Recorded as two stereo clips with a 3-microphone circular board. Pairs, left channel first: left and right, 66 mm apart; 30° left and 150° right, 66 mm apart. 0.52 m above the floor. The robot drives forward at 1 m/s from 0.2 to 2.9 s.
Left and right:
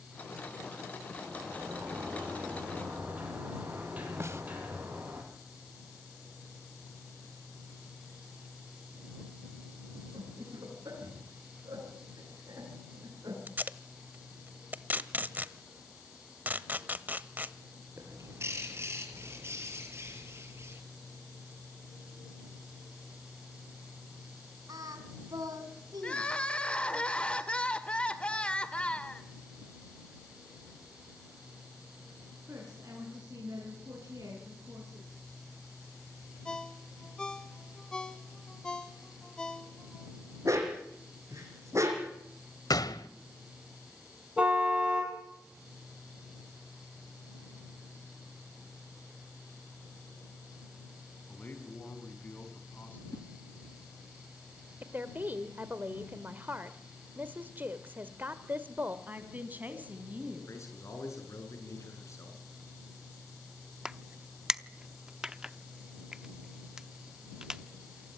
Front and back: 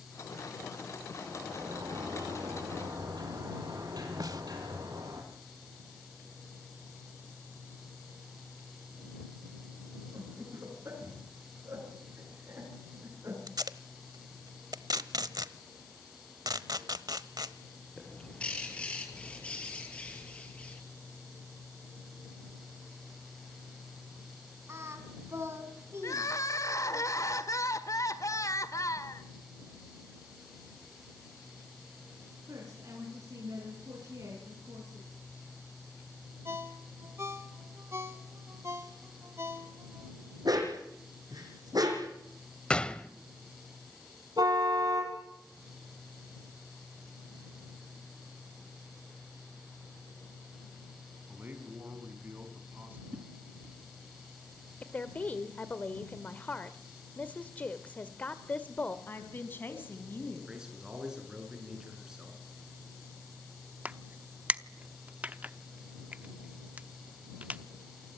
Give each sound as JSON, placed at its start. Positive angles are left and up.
{"t": 1.2, "sound": "a sliding door", "azimuth_deg": -150, "distance_m": 6.5}
{"t": 4.2, "sound": "a snare drum", "azimuth_deg": -135, "distance_m": 0.6}
{"t": 10.1, "sound": "laughter", "azimuth_deg": -105, "distance_m": 7.0}
{"t": 13.5, "sound": "tape being pulled", "azimuth_deg": -155, "distance_m": 1.0}
{"t": 18.0, "sound": "a bird", "azimuth_deg": -40, "distance_m": 4.5}
{"t": 24.7, "sound": "singing", "azimuth_deg": -100, "distance_m": 4.0}
{"t": 26.0, "sound": "crying", "azimuth_deg": 20, "distance_m": 1.8}
{"t": 32.5, "sound": "a woman speaking", "azimuth_deg": -135, "distance_m": 7.0}
{"t": 36.5, "sound": "a ringtone", "azimuth_deg": 165, "distance_m": 1.7}
{"t": 40.5, "sound": "a dog barking", "azimuth_deg": -130, "distance_m": 6.5}
{"t": 42.7, "sound": "a gunshot", "azimuth_deg": 105, "distance_m": 1.1}
{"t": 44.4, "sound": "a car horn", "azimuth_deg": -160, "distance_m": 7.0}
{"t": 51.3, "sound": "a man speaking", "azimuth_deg": 150, "distance_m": 4.5}
{"t": 53.1, "sound": "a whoosh", "azimuth_deg": 145, "distance_m": 1.9}
{"t": 54.8, "sound": "a woman speaking", "azimuth_deg": -30, "distance_m": 1.5}
{"t": 59.1, "sound": "a woman speaking", "azimuth_deg": -25, "distance_m": 3.5}
{"t": 60.5, "sound": "a man speaking", "azimuth_deg": 130, "distance_m": 6.0}
{"t": 63.9, "sound": "a crack", "azimuth_deg": -155, "distance_m": 0.8}